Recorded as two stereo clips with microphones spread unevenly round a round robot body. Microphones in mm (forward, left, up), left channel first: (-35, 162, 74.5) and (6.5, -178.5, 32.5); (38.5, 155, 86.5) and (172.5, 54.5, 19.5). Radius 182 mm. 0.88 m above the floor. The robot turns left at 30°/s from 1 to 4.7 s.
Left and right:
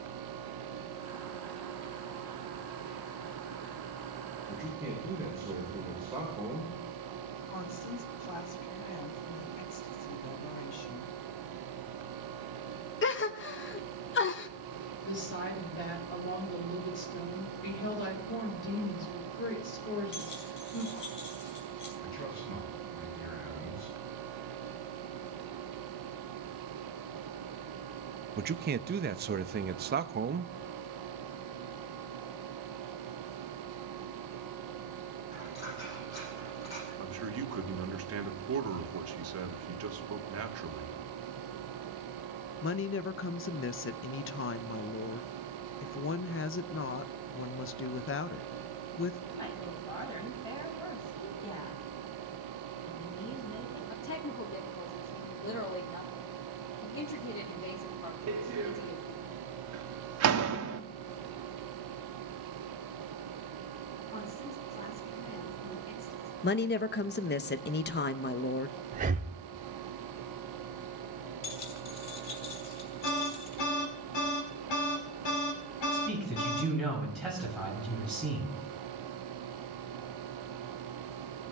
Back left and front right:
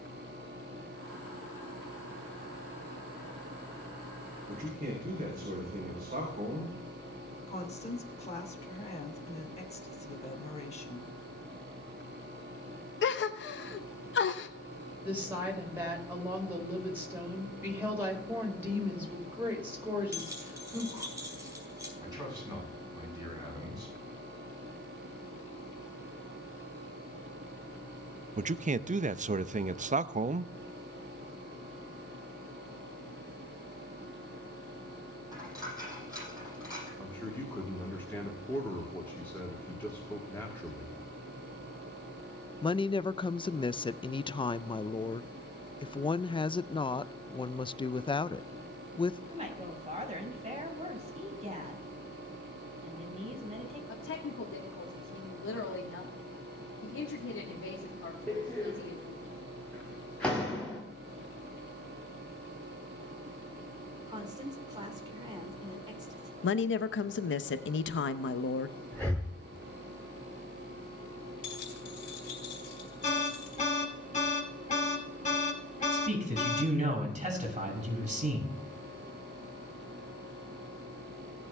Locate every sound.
4.5 s a man speaking: 5° left, 4 m; by 6.8 s straight ahead, 4 m
7.5 s a woman speaking: 90° left, 3 m
13.0 s a gasp: 155° left, 0.9 m
15.0 s a woman speaking: 35° left, 5 m
20.1 s keys jangling: 40° left, 5 m
22.0 s a man speaking: 30° left, 7.5 m
28.4 s a man speaking: 30° right, 0.6 m
35.3 s a dropped coin: 35° left, 8 m
37.0 s a man speaking: 130° right, 1.6 m
42.6 s a woman speaking: 60° left, 0.6 m
49.3 s a woman speaking: 15° left, 5.5 m
53.9 s a woman speaking: 155° left, 1.8 m
58.3 s a door slam: 130° right, 1.2 m
64.1 s a woman speaking: 25° left, 4 m
66.4 s a woman speaking: 160° left, 0.7 m
68.9 s breathing: 155° right, 0.6 m
71.4 s keys jangling: 160° left, 3.5 m
73.0 s an alarm: 95° left, 3 m
75.9 s a man speaking: 10° left, 6.5 m